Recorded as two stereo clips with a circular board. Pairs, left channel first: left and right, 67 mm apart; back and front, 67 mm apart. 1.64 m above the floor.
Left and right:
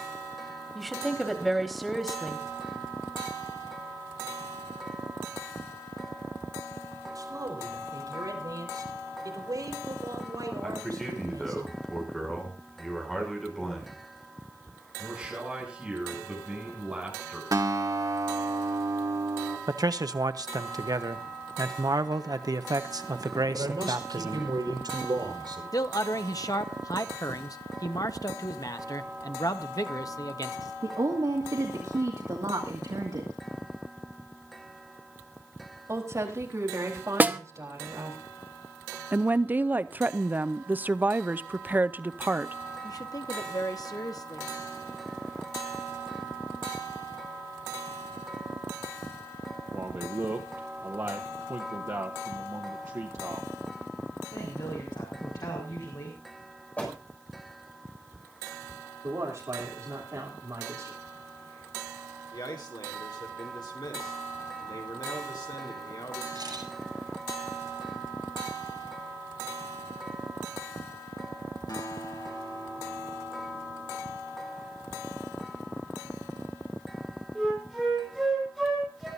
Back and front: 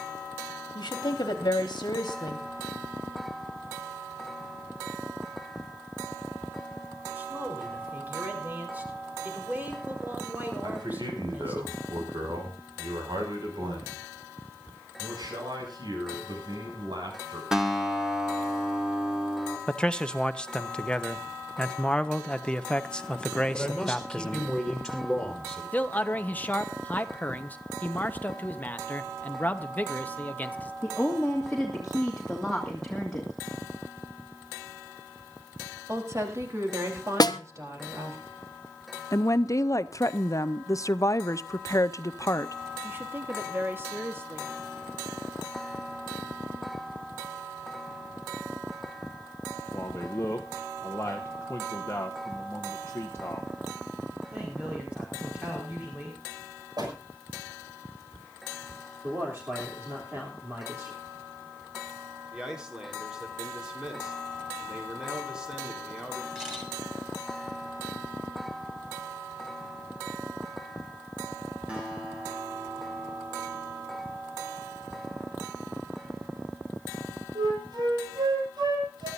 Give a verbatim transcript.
You should think of it very seriously. Slowly, I think you're advanced. It waved with long white arms. I forgive you, though, poor girl. You are hardly to blame. Nor shall I hear the vain laughter. Patricius watched them together and marveled at the effects of the grace of baptism. Keep him waiting too long, so. Still uttering his sharp, high purrings, he marched up to his master and rubbed vigorously against his... The old man fitted the key to the lock and turned it. Old Sedley grew very fond of his daughter. And when daylight threatened them, the survivors prepared to depart. You should think of it very seriously. While they looked, a light twinkled out from among the treetops. Many billiards at the hotel, usually. The water spider is not found in my district. The Icelanders had been dismissed, and they were now descending the outer...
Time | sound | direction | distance
0.8 | a woman speaking | 175° left | 1.6 m
7.2 | a man speaking | 65° right | 4.5 m
10.6 | a man speaking | 5° left | 7 m
15.0 | a man speaking | 15° right | 8 m
17.5 | a guitar | 80° right | 2 m
19.7 | a man speaking | 105° right | 1.0 m
23.5 | a man speaking | 90° right | 5 m
25.7 | a man speaking | 115° left | 1.0 m
30.8 | a woman speaking | 95° right | 2.5 m
35.9 | a woman speaking | 45° right | 4 m
37.2 | a snare drum | 155° right | 0.8 m
39.1 | a woman speaking | 150° right | 0.6 m
42.8 | a woman speaking | 60° left | 1.3 m
49.7 | a man speaking | 130° right | 1.1 m
54.3 | a woman speaking | 75° left | 5 m
56.8 | a door slam | 20° left | 6.5 m
59.0 | a man speaking | 55° right | 3 m
62.3 | a man speaking | 80° left | 4 m
66.3 | a camera shutter | 80° right | 7.5 m
71.7 | a guitar | 75° left | 6.5 m
77.3 | a flute | straight ahead | 9 m